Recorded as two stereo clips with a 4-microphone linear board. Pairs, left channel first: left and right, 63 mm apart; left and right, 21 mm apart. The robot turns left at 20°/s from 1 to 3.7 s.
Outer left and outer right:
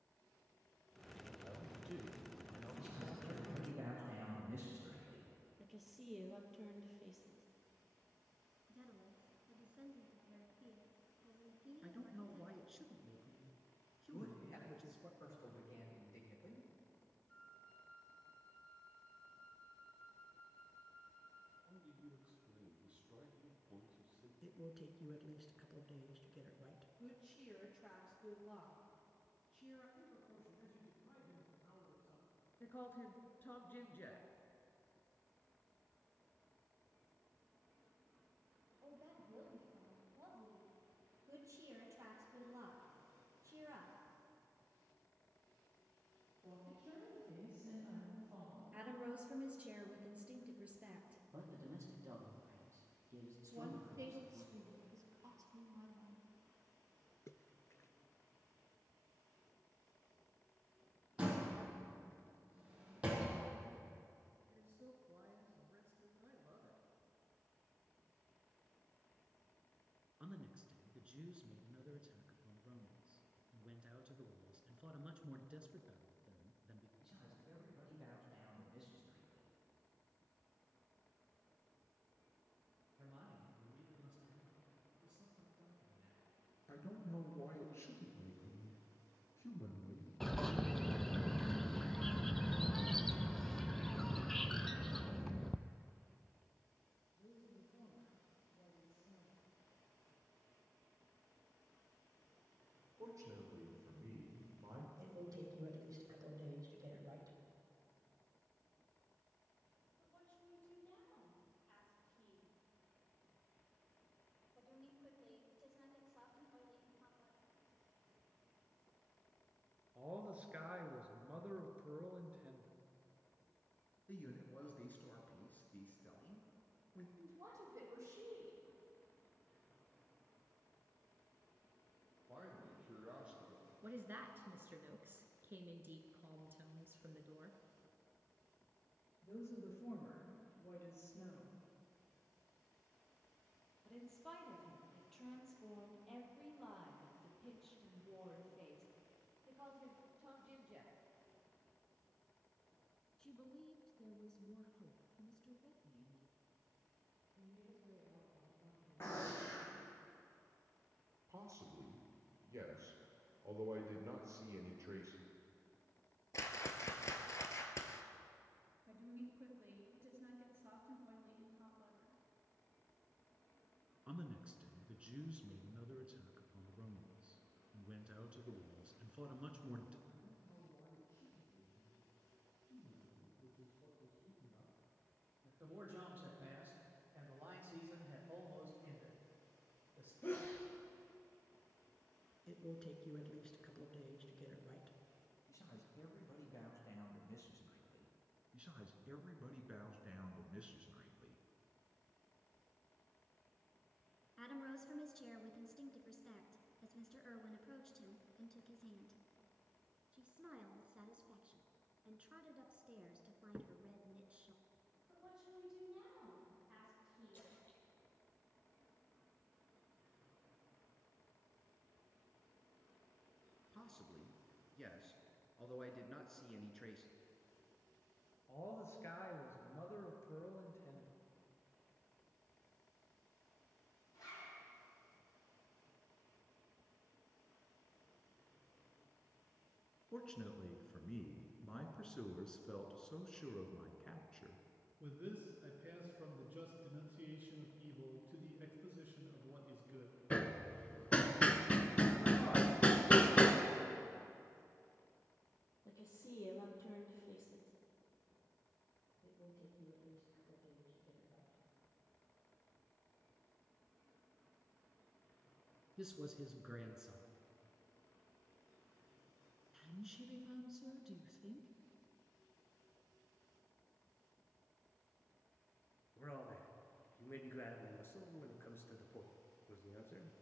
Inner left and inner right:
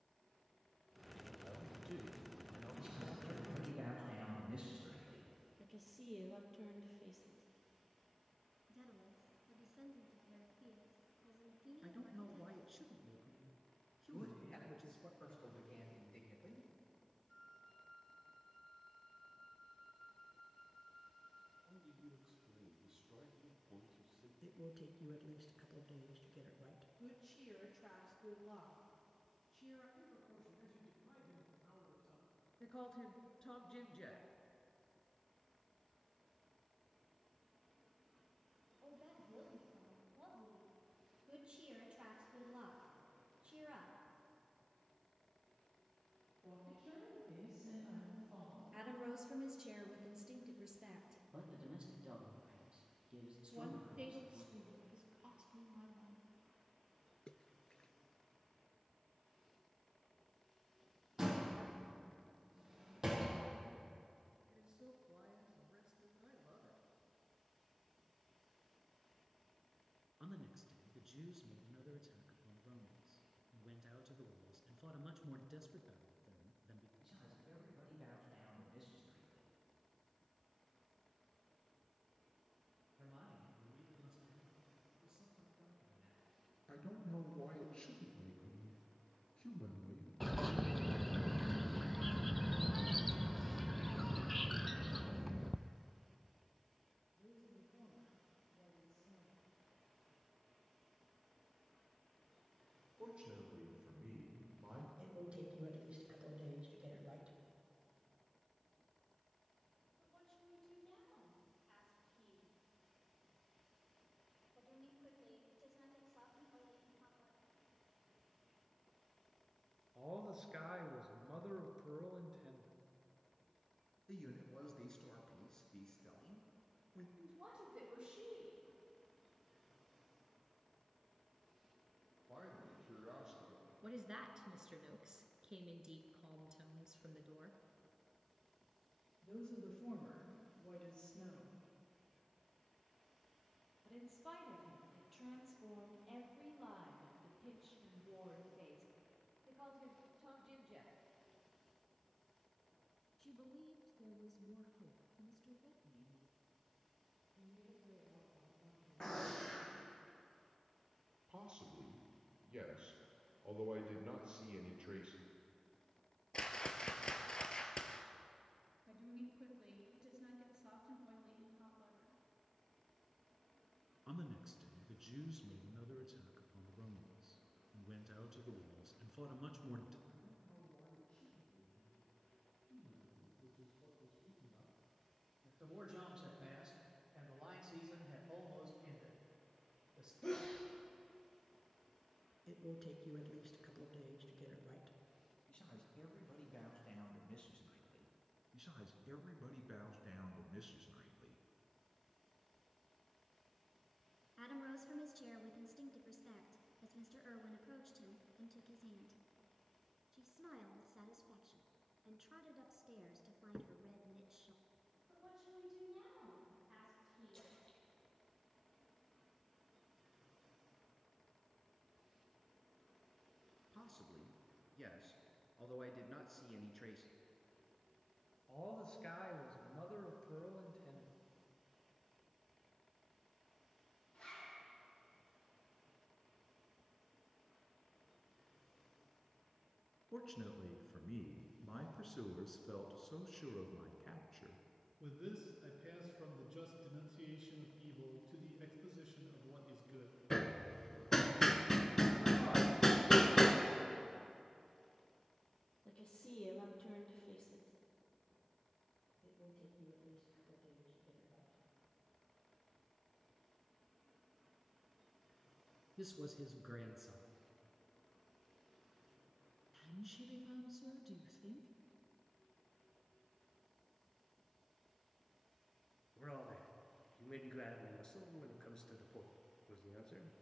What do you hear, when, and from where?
1.4 s a man speaking: 160° right, 3.5 m; by 3.8 s 150° left, 3.5 m
2.8 s a man speaking: 20° right (ahead or behind), 4 m; by 5.3 s 35° right (ahead or behind), 4 m
5.6 s a woman speaking: centre (ahead or behind), 2.5 m
8.7 s a woman speaking: 20° right (ahead or behind), 1.3 m
11.8 s a man speaking: 5° right (ahead or behind), 1.3 m
14.1 s a man speaking: 80° left, 6.5 m
17.3 s a flute: 15° left (ahead or behind), 1.7 m
21.7 s a man speaking: 20° right (ahead or behind), 3 m
24.4 s a man speaking: 5° right (ahead or behind), 1.0 m
27.0 s a woman speaking: 15° left (ahead or behind), 3 m
29.9 s a man speaking: 35° left (ahead or behind), 5 m
32.6 s a woman speaking: 35° left (ahead or behind), 1.5 m
38.8 s a woman speaking: 50° right (ahead or behind), 2.5 m
41.3 s a woman speaking: 55° right (ahead or behind), 3 m
46.4 s a woman speaking: 25° right (ahead or behind), 5 m
48.7 s a woman speaking: 25° right (ahead or behind), 1.9 m
51.3 s a man speaking: 50° right (ahead or behind), 3.5 m
53.5 s a woman speaking: 60° right (ahead or behind), 2.5 m
57.3 s a splash: 50° left (ahead or behind), 0.6 m
61.2 s a door slam: 20° right (ahead or behind), 4 m
64.5 s a man speaking: 40° right (ahead or behind), 1.6 m
70.2 s a man speaking: 20° right (ahead or behind), 1.1 m
77.0 s a man speaking: 10° right (ahead or behind), 4 m
83.0 s a man speaking: 20° right (ahead or behind), 3.5 m
86.7 s a man speaking: 50° left (ahead or behind), 2.5 m
90.2 s a bird: 5° left (ahead or behind), 0.6 m
97.1 s a woman speaking: 70° left (ahead or behind), 3 m
103.0 s a man speaking: 60° right (ahead or behind), 4.5 m
105.0 s a man speaking: 65° right (ahead or behind), 4 m
110.0 s a woman speaking: 25° left (ahead or behind), 4 m
114.5 s a woman speaking: centre (ahead or behind), 3.5 m
120.0 s a man speaking: 25° right (ahead or behind), 1.4 m
124.1 s a man speaking: 30° left (ahead or behind), 1.9 m
127.2 s a woman speaking: 55° right (ahead or behind), 5 m
132.3 s a man speaking: 20° right (ahead or behind), 3 m
133.8 s a woman speaking: 35° right (ahead or behind), 1.3 m
139.2 s a woman speaking: 45° left (ahead or behind), 3.5 m
143.8 s a woman speaking: 5° left (ahead or behind), 3 m
149.5 s a woman speaking: 20° right (ahead or behind), 3 m
153.2 s a woman speaking: 10° left (ahead or behind), 1.1 m
157.4 s a woman speaking: 45° right (ahead or behind), 4 m
159.0 s a gunshot: 45° left (ahead or behind), 4 m
161.3 s a man speaking: 55° right (ahead or behind), 2.5 m
166.3 s a whoosh: 55° left (ahead or behind), 1.0 m
168.9 s a woman speaking: 35° right (ahead or behind), 2.5 m
174.1 s a man speaking: 20° right (ahead or behind), 1.2 m
180.1 s a man speaking: 55° left (ahead or behind), 4.5 m
185.6 s a man speaking: 30° right (ahead or behind), 4 m
190.2 s a sneeze: 35° left (ahead or behind), 1.6 m
192.5 s a man speaking: 10° left (ahead or behind), 1.6 m
195.5 s a man speaking: 55° left (ahead or behind), 3 m
198.5 s a man speaking: 20° right (ahead or behind), 1.4 m
204.4 s a woman speaking: 5° left (ahead or behind), 1.2 m
210.1 s a woman speaking: 20° right (ahead or behind), 1.1 m
213.5 s a crack: 25° right (ahead or behind), 0.7 m
215.1 s a woman speaking: 10° right (ahead or behind), 6 m
217.3 s a splash: 35° left (ahead or behind), 3 m
223.7 s a man speaking: 5° left (ahead or behind), 1.2 m
228.5 s a man speaking: 45° left (ahead or behind), 1.8 m
234.1 s a zipper: 75° left (ahead or behind), 6 m
240.1 s a man speaking: 10° left (ahead or behind), 1.3 m
245.0 s a man speaking: 30° right (ahead or behind), 2.0 m
250.3 s hammering: 20° left (ahead or behind), 0.9 m
255.8 s a woman speaking: 60° left (ahead or behind), 3 m
259.2 s a man speaking: 55° left (ahead or behind), 3 m
266.0 s a man speaking: 10° right (ahead or behind), 1.2 m
269.7 s a woman speaking: 5° right (ahead or behind), 1.2 m
276.2 s a man speaking: 40° left (ahead or behind), 1.6 m